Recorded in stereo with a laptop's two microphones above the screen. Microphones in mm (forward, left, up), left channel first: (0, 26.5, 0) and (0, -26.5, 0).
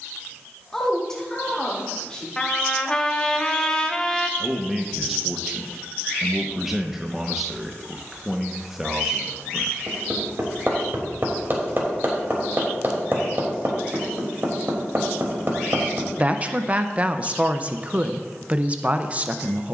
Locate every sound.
0.7 s a woman speaking: 10° left (ahead or behind), 1.4 m; by 2.3 s 15° left (ahead or behind), 3 m
2.4 s a trumpet: 15° left (ahead or behind), 0.9 m
4.4 s a man speaking: 5° right (ahead or behind), 1.0 m
9.9 s hammering: 40° right (ahead or behind), 2.5 m
16.2 s a woman speaking: 30° right (ahead or behind), 0.5 m